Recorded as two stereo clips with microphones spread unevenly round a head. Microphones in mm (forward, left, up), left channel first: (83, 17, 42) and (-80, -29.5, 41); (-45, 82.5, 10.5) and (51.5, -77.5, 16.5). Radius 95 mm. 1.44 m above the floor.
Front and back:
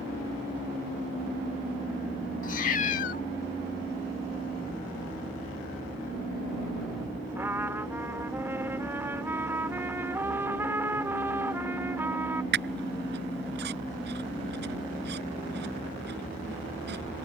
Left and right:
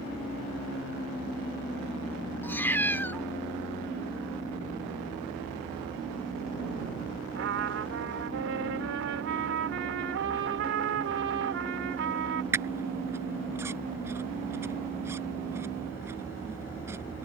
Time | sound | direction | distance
2.4 | a cat meowing | 45° left | ?
7.3 | a trumpet | 85° right | ?
12.5 | a squeak | 135° right | ?